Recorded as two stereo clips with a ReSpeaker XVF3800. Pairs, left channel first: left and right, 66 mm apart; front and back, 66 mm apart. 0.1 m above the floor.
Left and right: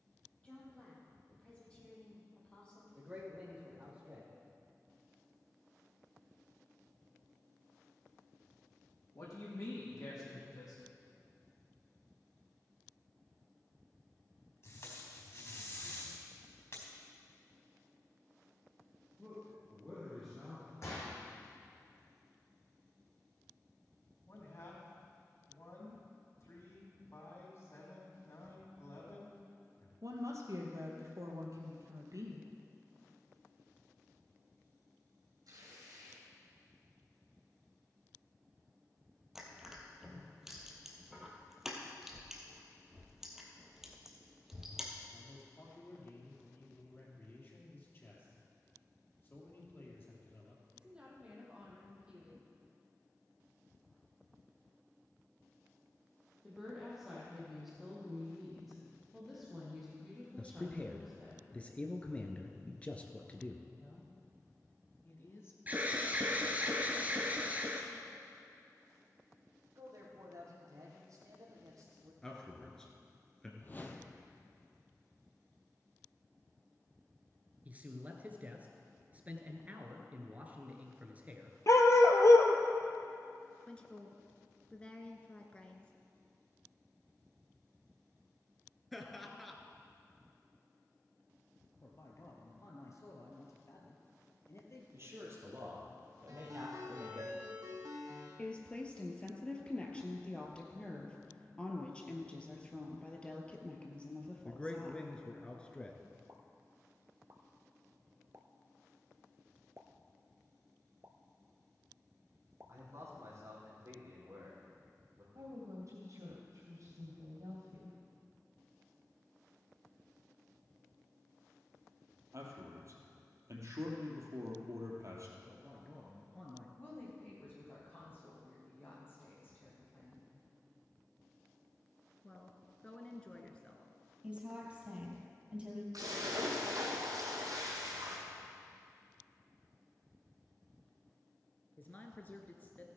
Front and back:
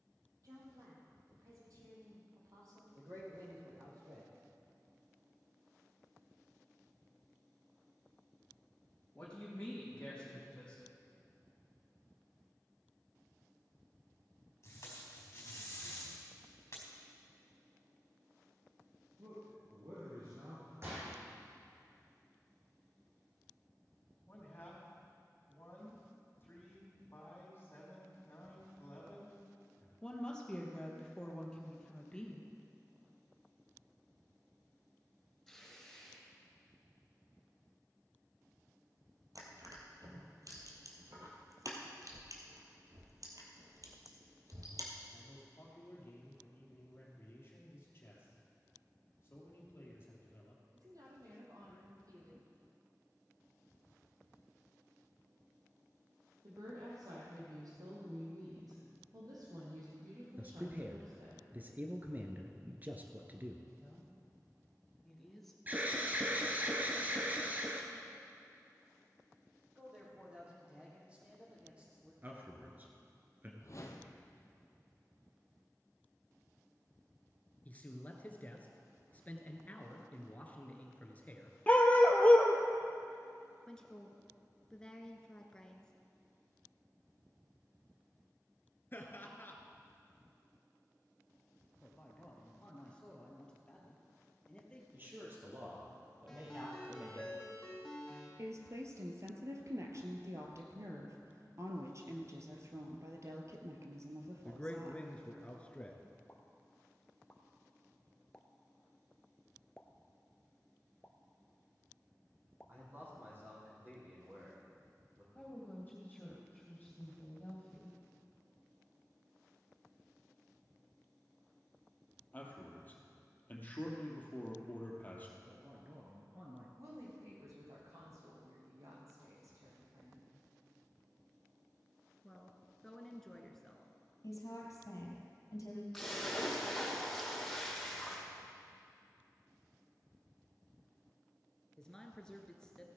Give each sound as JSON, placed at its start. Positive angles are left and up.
{"t": 0.4, "sound": "a woman speaking", "azimuth_deg": 165, "distance_m": 4.0}
{"t": 2.9, "sound": "a man speaking", "azimuth_deg": -160, "distance_m": 4.0}
{"t": 9.2, "sound": "a man speaking", "azimuth_deg": 75, "distance_m": 4.0}
{"t": 14.6, "sound": "tape being pulled", "azimuth_deg": 45, "distance_m": 4.0}
{"t": 19.2, "sound": "a man speaking", "azimuth_deg": 175, "distance_m": 4.0}
{"t": 20.8, "sound": "a gunshot", "azimuth_deg": 130, "distance_m": 3.5}
{"t": 24.3, "sound": "a man speaking", "azimuth_deg": 55, "distance_m": 4.5}
{"t": 30.0, "sound": "a woman speaking", "azimuth_deg": -75, "distance_m": 2.0}
{"t": 35.5, "sound": "tearing paper", "azimuth_deg": -85, "distance_m": 5.0}
{"t": 39.4, "sound": "crushing", "azimuth_deg": -170, "distance_m": 1.9}
{"t": 45.1, "sound": "a man speaking", "azimuth_deg": 45, "distance_m": 3.0}
{"t": 50.7, "sound": "a woman speaking", "azimuth_deg": -160, "distance_m": 3.0}
{"t": 56.4, "sound": "a woman speaking", "azimuth_deg": -175, "distance_m": 3.5}
{"t": 60.4, "sound": "a man speaking", "azimuth_deg": 145, "distance_m": 1.2}
{"t": 63.8, "sound": "a woman speaking", "azimuth_deg": 85, "distance_m": 1.8}
{"t": 65.7, "sound": "an alarm", "azimuth_deg": -135, "distance_m": 1.4}
{"t": 69.8, "sound": "a man speaking", "azimuth_deg": -110, "distance_m": 3.5}
{"t": 72.2, "sound": "a man speaking", "azimuth_deg": 160, "distance_m": 1.4}
{"t": 73.6, "sound": "a whoosh", "azimuth_deg": 35, "distance_m": 1.1}
{"t": 77.7, "sound": "a man speaking", "azimuth_deg": -45, "distance_m": 1.4}
{"t": 81.7, "sound": "a dog barking", "azimuth_deg": 65, "distance_m": 1.2}
{"t": 83.7, "sound": "a woman speaking", "azimuth_deg": 55, "distance_m": 1.1}
{"t": 88.9, "sound": "laughter", "azimuth_deg": 5, "distance_m": 1.3}
{"t": 91.8, "sound": "a man speaking", "azimuth_deg": 70, "distance_m": 2.0}
{"t": 94.9, "sound": "a man speaking", "azimuth_deg": -125, "distance_m": 3.0}
{"t": 96.3, "sound": "a ringtone", "azimuth_deg": -80, "distance_m": 3.0}
{"t": 98.4, "sound": "a woman speaking", "azimuth_deg": 160, "distance_m": 1.8}
{"t": 104.5, "sound": "a man speaking", "azimuth_deg": 40, "distance_m": 1.3}
{"t": 106.3, "sound": "a pop", "azimuth_deg": -70, "distance_m": 0.6}
{"t": 112.7, "sound": "a man speaking", "azimuth_deg": -125, "distance_m": 4.5}
{"t": 115.3, "sound": "a woman speaking", "azimuth_deg": -65, "distance_m": 3.0}
{"t": 122.3, "sound": "a man speaking", "azimuth_deg": -60, "distance_m": 2.5}
{"t": 125.5, "sound": "a man speaking", "azimuth_deg": 160, "distance_m": 1.2}
{"t": 126.8, "sound": "a woman speaking", "azimuth_deg": 145, "distance_m": 4.5}
{"t": 132.2, "sound": "a woman speaking", "azimuth_deg": 70, "distance_m": 1.1}
{"t": 134.2, "sound": "a woman speaking", "azimuth_deg": -20, "distance_m": 2.5}
{"t": 135.9, "sound": "a splash", "azimuth_deg": -85, "distance_m": 2.5}
{"t": 141.8, "sound": "a man speaking", "azimuth_deg": 65, "distance_m": 1.2}